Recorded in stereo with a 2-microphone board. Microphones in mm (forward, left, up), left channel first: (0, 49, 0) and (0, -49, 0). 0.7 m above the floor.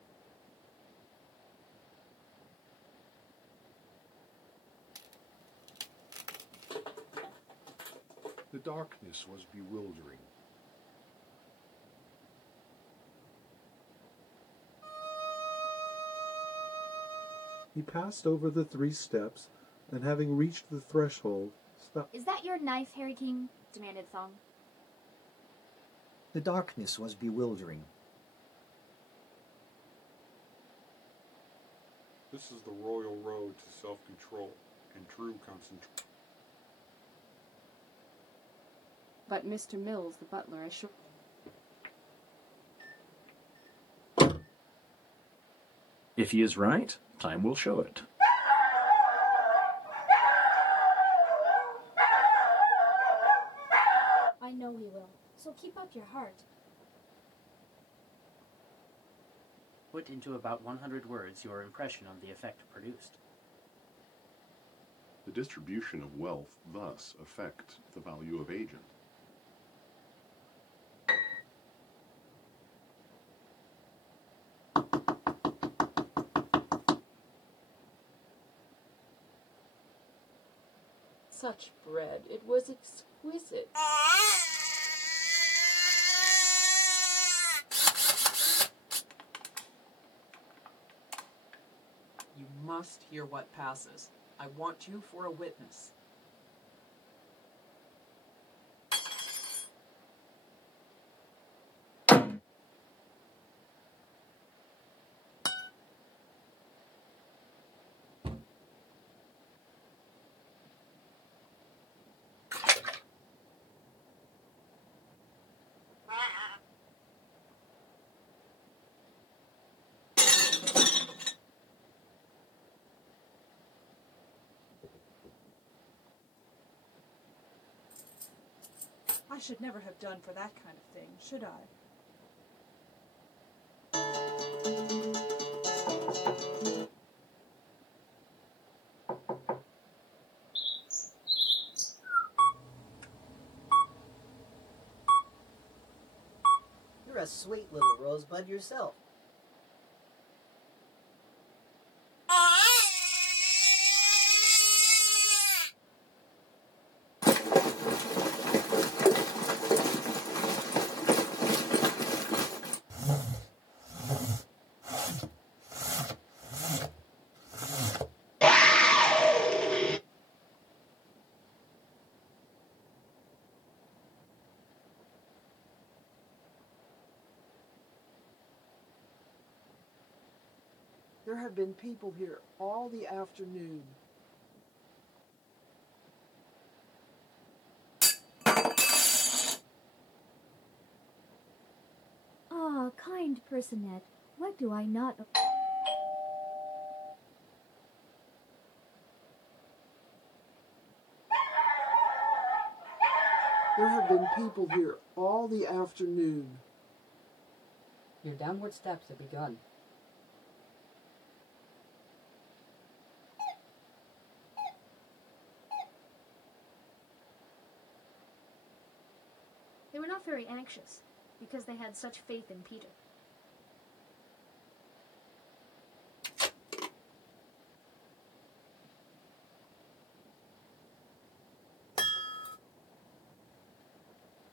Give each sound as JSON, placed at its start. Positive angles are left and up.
{"t": 5.0, "sound": "a crack", "side_deg": -40, "distance_m": 0.5}
{"t": 6.7, "sound": "a rattle", "side_deg": 55, "distance_m": 1.2}
{"t": 8.5, "sound": "a man speaking", "side_deg": -15, "distance_m": 0.7}
{"t": 14.8, "sound": "a violin", "side_deg": 50, "distance_m": 1.7}
{"t": 17.8, "sound": "a man speaking", "side_deg": 30, "distance_m": 1.0}
{"t": 22.1, "sound": "a woman speaking", "side_deg": -25, "distance_m": 0.7}
{"t": 26.3, "sound": "a man speaking", "side_deg": 35, "distance_m": 0.6}
{"t": 32.3, "sound": "a man speaking", "side_deg": -20, "distance_m": 0.9}
{"t": 36.0, "sound": "a finger snap", "side_deg": 45, "distance_m": 1.4}
{"t": 39.3, "sound": "a woman speaking", "side_deg": -40, "distance_m": 0.5}
{"t": 41.0, "sound": "a microwave", "side_deg": 60, "distance_m": 1.1}
{"t": 44.2, "sound": "a door slam", "side_deg": 55, "distance_m": 1.0}
{"t": 46.2, "sound": "a man speaking", "side_deg": -15, "distance_m": 0.5}
{"t": 48.2, "sound": "a dog barking", "side_deg": 45, "distance_m": 1.5}
{"t": 54.4, "sound": "a woman speaking", "side_deg": 45, "distance_m": 1.5}
{"t": 59.9, "sound": "a man speaking", "side_deg": -25, "distance_m": 0.8}
{"t": 65.3, "sound": "a man speaking", "side_deg": -5, "distance_m": 0.8}
{"t": 71.1, "sound": "a piano", "side_deg": -15, "distance_m": 0.9}
{"t": 74.8, "sound": "tapping", "side_deg": 50, "distance_m": 1.6}
{"t": 81.3, "sound": "a woman speaking", "side_deg": 55, "distance_m": 1.5}
{"t": 83.8, "sound": "a baby crying", "side_deg": 25, "distance_m": 0.6}
{"t": 87.7, "sound": "a drill", "side_deg": 5, "distance_m": 1.5}
{"t": 89.1, "sound": "crushing", "side_deg": 10, "distance_m": 0.5}
{"t": 92.3, "sound": "a woman speaking", "side_deg": -5, "distance_m": 1.6}
{"t": 98.9, "sound": "cutlery clinking", "side_deg": 65, "distance_m": 1.7}
{"t": 102.1, "sound": "a door slam", "side_deg": 15, "distance_m": 0.6}
{"t": 105.5, "sound": "a guitar", "side_deg": 40, "distance_m": 0.6}
{"t": 108.2, "sound": "a cupboard door", "side_deg": -60, "distance_m": 0.9}
{"t": 112.5, "sound": "a splash", "side_deg": -30, "distance_m": 0.8}
{"t": 116.1, "sound": "a cat meowing", "side_deg": -55, "distance_m": 0.7}
{"t": 120.2, "sound": "a rattle", "side_deg": 10, "distance_m": 1.2}
{"t": 124.8, "sound": "a dropped coin", "side_deg": 60, "distance_m": 1.7}
{"t": 129.3, "sound": "a woman speaking", "side_deg": 30, "distance_m": 1.1}
{"t": 133.9, "sound": "a guitar", "side_deg": 60, "distance_m": 1.3}
{"t": 135.9, "sound": "knocking", "side_deg": 55, "distance_m": 1.8}
{"t": 140.6, "sound": "a bird", "side_deg": -5, "distance_m": 1.8}
{"t": 142.4, "sound": "a camera shutter", "side_deg": 50, "distance_m": 1.5}
{"t": 147.1, "sound": "a man speaking", "side_deg": 45, "distance_m": 1.4}
{"t": 152.3, "sound": "a baby crying", "side_deg": 60, "distance_m": 0.9}
{"t": 157.2, "sound": "a rattle", "side_deg": 35, "distance_m": 0.8}
{"t": 162.9, "sound": "a whoosh", "side_deg": -35, "distance_m": 0.7}
{"t": 168.4, "sound": "a scream", "side_deg": 10, "distance_m": 0.8}
{"t": 181.3, "sound": "a woman speaking", "side_deg": -5, "distance_m": 0.9}
{"t": 188.0, "sound": "a clunk", "side_deg": 0, "distance_m": 0.5}
{"t": 192.5, "sound": "a woman speaking", "side_deg": 15, "distance_m": 0.5}
{"t": 195.3, "sound": "a doorbell", "side_deg": -10, "distance_m": 1.1}
{"t": 201.3, "sound": "a dog barking", "side_deg": 70, "distance_m": 1.3}
{"t": 203.8, "sound": "a woman speaking", "side_deg": 50, "distance_m": 1.8}
{"t": 208.2, "sound": "a man speaking", "side_deg": 55, "distance_m": 1.8}
{"t": 213.4, "sound": "a doorbell", "side_deg": 40, "distance_m": 2.0}
{"t": 219.9, "sound": "a woman speaking", "side_deg": 25, "distance_m": 1.4}
{"t": 226.2, "sound": "tape being pulled", "side_deg": 45, "distance_m": 0.8}
{"t": 232.0, "sound": "a chime", "side_deg": 60, "distance_m": 1.0}